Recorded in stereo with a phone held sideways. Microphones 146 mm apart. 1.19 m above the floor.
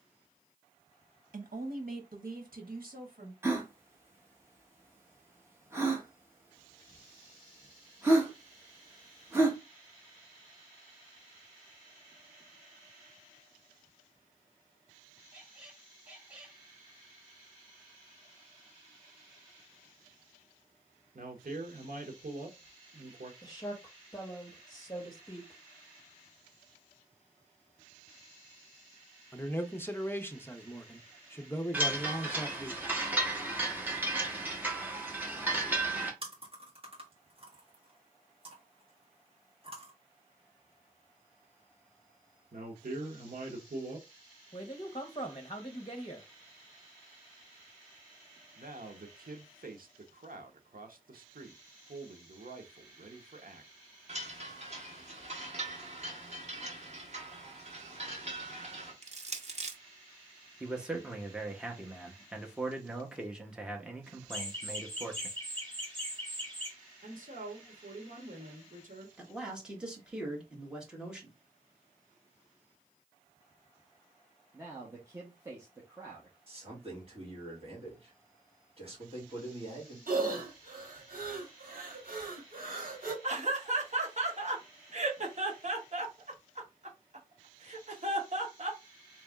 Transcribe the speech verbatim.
and only made believe to do so for Now here, am I to pull up? The shark bellowed, so to speak. Under no consideration, says Morgan, should Beauregard allow himself to be... Now here, am I to pull up? Where did you come from, and how did you get here? Now the kid faced the crowd across the street, holding the rifle ready for action. He was certainly a very happy man, and afforded no occasion to have any complaint made of fortune. And so, the forty-one women returned. At last he disappeared in the Western Ocean. Now the kid faced the crowd. Something to your advantage. Just what they put in the egg.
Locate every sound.
1.3 s a woman speaking: 75° right (ahead or behind), 0.9 m; by 3.3 s 80° right, 1.8 m
3.4 s a gasp: 15° right (ahead or behind), 1.2 m
15.3 s a squeak: 10° right (ahead or behind), 1.4 m
21.1 s a man speaking: 75° right (ahead or behind), 1.0 m
23.4 s a woman speaking: 25° left (ahead or behind), 2.5 m
29.3 s a man speaking: 15° left (ahead or behind), 0.7 m
31.7 s a chime: 10° right (ahead or behind), 1.1 m
36.2 s chewing: 40° right (ahead or behind), 1.7 m
42.5 s a man speaking: 70° right (ahead or behind), 1.1 m
44.5 s a man speaking: 35° left (ahead or behind), 0.9 m
48.6 s a man speaking: 75° right (ahead or behind), 0.8 m
54.1 s a chime: 50° right (ahead or behind), 1.6 m
59.0 s crushing: 50° right (ahead or behind), 0.6 m
60.6 s a man speaking: 5° right (ahead or behind), 1.0 m
64.3 s laughter: 35° right (ahead or behind), 2.5 m
67.0 s a woman speaking: 65° right (ahead or behind), 1.9 m
69.2 s a man speaking: 5° right (ahead or behind), 1.5 m
74.5 s a man speaking: 20° right (ahead or behind), 1.0 m
76.5 s a man speaking: 40° right (ahead or behind), 2.5 m
80.1 s breathing: 80° right, 2 m
83.2 s laughter: 55° right (ahead or behind), 1.7 m